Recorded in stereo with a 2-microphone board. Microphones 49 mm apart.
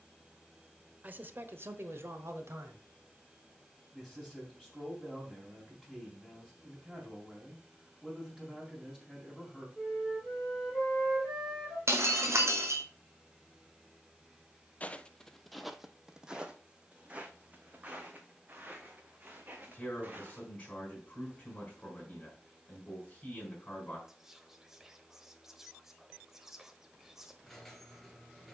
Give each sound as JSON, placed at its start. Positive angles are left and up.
{"t": 1.0, "sound": "a man speaking", "side_deg": -35, "distance_m": 0.9}
{"t": 3.9, "sound": "a man speaking", "side_deg": -10, "distance_m": 3.0}
{"t": 9.8, "sound": "a flute", "side_deg": 5, "distance_m": 5.0}
{"t": 11.9, "sound": "breaking glass", "side_deg": -70, "distance_m": 1.5}
{"t": 14.8, "sound": "footsteps", "side_deg": 30, "distance_m": 0.6}
{"t": 19.7, "sound": "a man speaking", "side_deg": 20, "distance_m": 4.5}
{"t": 24.1, "sound": "whispering", "side_deg": -10, "distance_m": 1.3}
{"t": 27.4, "sound": "a squeak", "side_deg": 5, "distance_m": 2.0}